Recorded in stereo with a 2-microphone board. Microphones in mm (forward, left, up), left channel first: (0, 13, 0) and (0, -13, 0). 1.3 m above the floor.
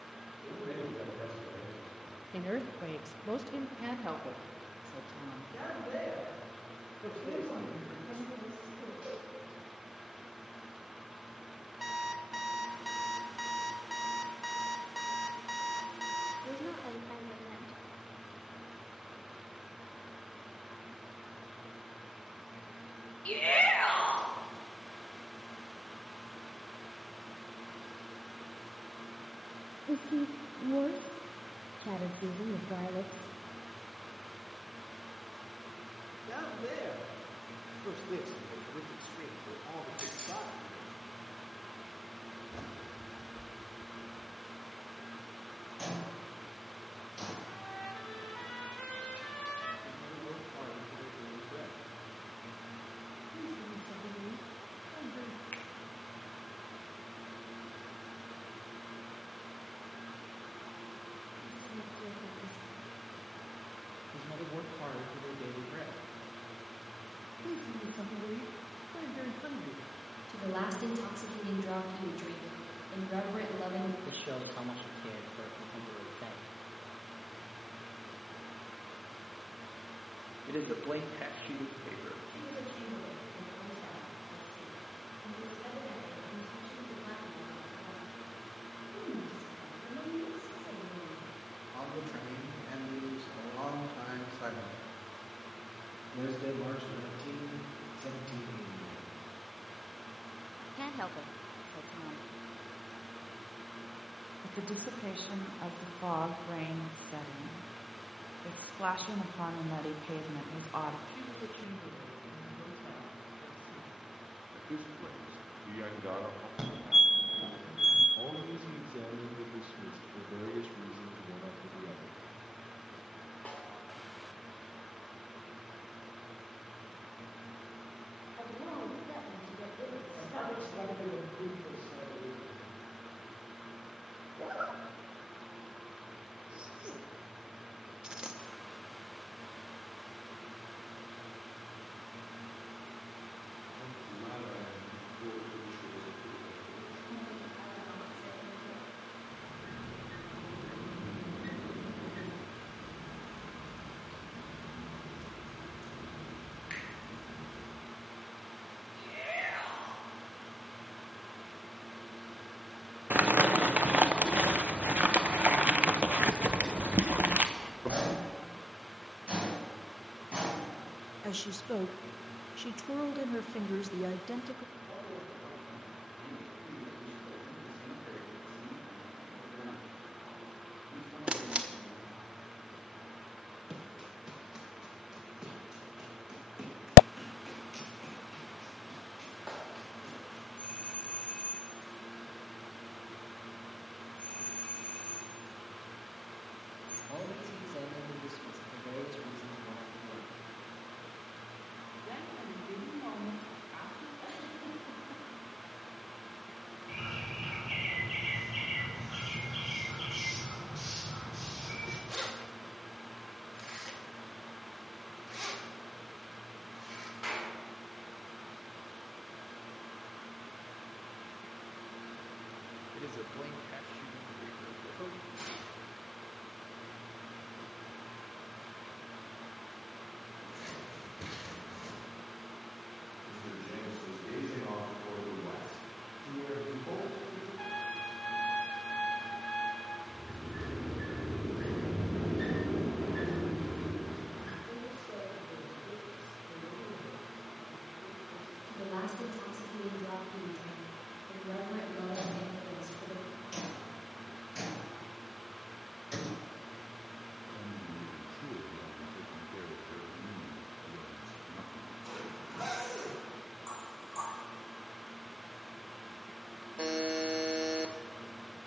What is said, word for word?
In earthquakes, most of you can't help it, said Tom. There's no environment. Yeah! Is he worse? Chattered Susan with dry lips. Down there. First this is a terrific screen for all the kids soccer. Work hard for their daily bread. Please give me something to eat. I'm very hungry. To the last intoxicating draught he would drink, in reverent, loving. This shows how much he cared for a contemporary thing. It is a blank tax sheet of paper. He was a chamberlain in the old town, and it was evidently an intention to blackmail on the law. Who knows the name is, said the man. On the train, Andy's a long time silent. Wednesday, March nineteenth, seventeen eighty-nine. Can't help it, said Tom. With the dissipation of the fog, rain set in. Its splashing upon the muddy pavement was audible. She was a chambermaid in the hotel. At this place, the young daughter all these he examined and dismissed for various reasons, one after the other. At the ball, he threatened to get rid of the Scottish leather and people slowly. What's the matter? I thought that she was a good person. Nothing, I went off to say things to her. As she spoke, she twirled in her fingers the identical... All these he examined and dismissed for various reasons, one after the other. Then, at a given moment, after It is a blank tax sheet of paper. Gazing off toward the west. Dear people, to the last intoxicating drop he would drink, in reverent love and thankfulness for the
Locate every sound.
0.4 s a man speaking: 15° left (ahead or behind), 6.5 m
2.3 s a woman speaking: centre (ahead or behind), 0.7 m
3.8 s a woman speaking: 25° right (ahead or behind), 1.2 m
5.5 s a man speaking: 40° left (ahead or behind), 4.5 m
7.2 s a woman speaking: 25° left (ahead or behind), 3.5 m
9.0 s a cowbell: 40° right (ahead or behind), 5.5 m
11.8 s an alarm clock: 5° right (ahead or behind), 1.0 m
16.4 s a woman speaking: 10° right (ahead or behind), 1.0 m
23.2 s a shout: 55° left (ahead or behind), 1.4 m
29.9 s a woman speaking: 55° right (ahead or behind), 0.5 m
36.3 s a man speaking: 30° right (ahead or behind), 1.5 m
40.0 s a camera shutter: 30° right (ahead or behind), 6.5 m
42.5 s a bird: 15° right (ahead or behind), 1.6 m
45.8 s footsteps: 10° left (ahead or behind), 1.5 m; by 47.4 s 20° left (ahead or behind), 2.5 m
47.5 s a trumpet: 85° left, 1.9 m
49.8 s a man speaking: 80° left, 1.1 m
55.5 s a finger snap: 70° left (ahead or behind), 1.1 m
61.4 s a woman speaking: 40° left (ahead or behind), 1.7 m
64.1 s a man speaking: 55° left (ahead or behind), 0.9 m
70.3 s a woman speaking: 10° right (ahead or behind), 2.5 m
74.0 s a man speaking: 70° right (ahead or behind), 1.1 m
80.5 s a man speaking: 80° right, 1.2 m
82.3 s a woman speaking: 50° left (ahead or behind), 4.5 m
88.9 s a woman speaking: 20° left (ahead or behind), 7 m
91.7 s a man speaking: 15° left (ahead or behind), 1.9 m
96.1 s a man speaking: 35° left (ahead or behind), 3 m
100.8 s a woman speaking: 45° left (ahead or behind), 0.5 m
104.4 s a woman speaking: 45° right (ahead or behind), 0.7 m
111.1 s a woman speaking: 85° left, 1.6 m
114.5 s a man speaking: 70° right (ahead or behind), 1.2 m
116.6 s a fire alarm: 20° right (ahead or behind), 2 m
118.2 s a man speaking: 45° right (ahead or behind), 1.4 m
123.5 s a snare drum: 70° left (ahead or behind), 1.9 m
128.4 s a woman speaking: 75° left (ahead or behind), 4.5 m
130.1 s a man speaking: 80° left, 3.5 m
134.4 s a zipper: 40° right (ahead or behind), 1.2 m
138.0 s a dropped coin: 30° right (ahead or behind), 0.9 m
143.7 s a man speaking: 5° right (ahead or behind), 4 m
147.1 s a woman speaking: 35° left (ahead or behind), 6.5 m
149.2 s a sliding door: 55° right (ahead or behind), 1.0 m
152.5 s a crack: 10° left (ahead or behind), 3 m
156.7 s a finger snap: 40° left (ahead or behind), 4 m
158.9 s a shout: 45° right (ahead or behind), 3 m
163.1 s crumpling: 70° right (ahead or behind), 0.6 m
166.5 s a thud: 5° right (ahead or behind), 1.3 m
167.9 s footsteps: 40° right (ahead or behind), 4.5 m; by 170.7 s 35° right (ahead or behind), 6 m
171.2 s a woman speaking: 5° left (ahead or behind), 0.6 m
174.8 s a man speaking: 50° left (ahead or behind), 3.5 m
181.3 s a camera shutter: 45° right (ahead or behind), 1.1 m
183.7 s running footsteps: 15° right (ahead or behind), 1.9 m; by 190.4 s 20° right (ahead or behind), 7 m
190.6 s a doorbell: 50° left (ahead or behind), 1.6 m
197.1 s a man speaking: 10° left (ahead or behind), 1.7 m
202.1 s a woman speaking: 20° right (ahead or behind), 3 m
204.2 s a giggle: 30° left (ahead or behind), 3 m
206.9 s a bird: 10° right (ahead or behind), 3 m
212.1 s keys jangling: 30° left (ahead or behind), 1.6 m
217.2 s a clap: 20° left (ahead or behind), 3.5 m
222.9 s a man speaking: 5° left (ahead or behind), 0.9 m
225.3 s tearing paper: 5° left (ahead or behind), 6.5 m
230.4 s scissors: 5° left (ahead or behind), 4 m
233.2 s a man speaking: 5° right (ahead or behind), 4.5 m
237.6 s a trumpet: 55° left (ahead or behind), 1.3 m
240.1 s a sliding door: 35° left (ahead or behind), 3.5 m
244.7 s a man speaking: 55° left (ahead or behind), 4 m
248.7 s a woman speaking: 15° left (ahead or behind), 2.5 m
252.1 s footsteps: 20° right (ahead or behind), 2.5 m; by 256.5 s 5° left (ahead or behind), 1.2 m
257.5 s a man speaking: 5° right (ahead or behind), 0.9 m
262.0 s a zipper: 25° left (ahead or behind), 3 m
263.7 s knocking: 5° left (ahead or behind), 4 m
266.8 s a buzzer: 35° right (ahead or behind), 0.9 m